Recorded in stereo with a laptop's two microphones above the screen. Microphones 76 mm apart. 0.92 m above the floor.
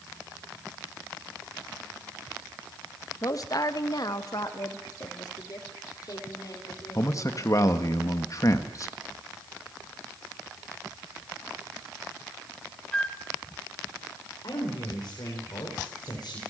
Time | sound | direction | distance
3.2 | a woman speaking | 45° left (ahead or behind) | 1.1 m
7.0 | a man speaking | 45° left (ahead or behind) | 1.3 m
12.9 | a flute | 10° left (ahead or behind) | 0.6 m
14.4 | a man speaking | 60° left (ahead or behind) | 4 m